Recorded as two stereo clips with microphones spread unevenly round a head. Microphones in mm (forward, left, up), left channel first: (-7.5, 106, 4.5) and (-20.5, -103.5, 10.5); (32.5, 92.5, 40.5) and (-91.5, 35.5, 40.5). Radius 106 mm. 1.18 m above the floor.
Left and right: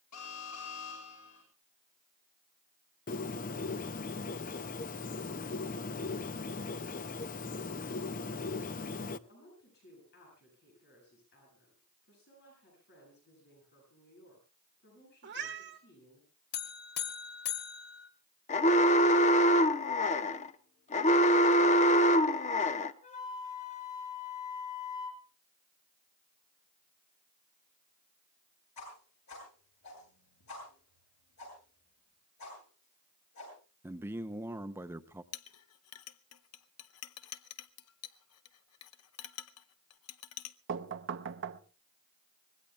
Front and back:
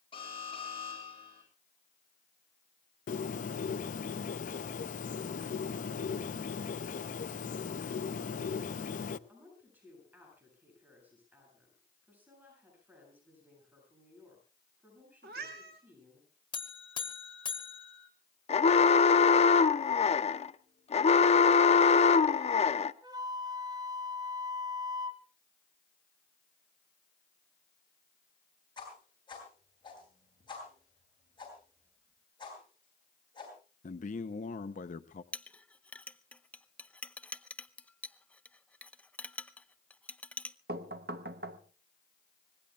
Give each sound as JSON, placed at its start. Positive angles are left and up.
{"t": 0.1, "sound": "an alarm", "azimuth_deg": 75, "distance_m": 8.0}
{"t": 3.1, "sound": "a bird", "azimuth_deg": 35, "distance_m": 0.6}
{"t": 9.3, "sound": "a woman speaking", "azimuth_deg": 125, "distance_m": 8.5}
{"t": 15.2, "sound": "a cat meowing", "azimuth_deg": -130, "distance_m": 2.5}
{"t": 16.5, "sound": "a buzzer", "azimuth_deg": 65, "distance_m": 1.2}
{"t": 18.5, "sound": "an alarm", "azimuth_deg": 40, "distance_m": 0.8}
{"t": 23.0, "sound": "a flute", "azimuth_deg": 145, "distance_m": 3.5}
{"t": 28.8, "sound": "a whoosh", "azimuth_deg": 80, "distance_m": 10.0}
{"t": 33.8, "sound": "a man speaking", "azimuth_deg": -15, "distance_m": 0.6}
{"t": 35.3, "sound": "a clink", "azimuth_deg": 105, "distance_m": 0.8}
{"t": 40.7, "sound": "knocking", "azimuth_deg": -125, "distance_m": 0.8}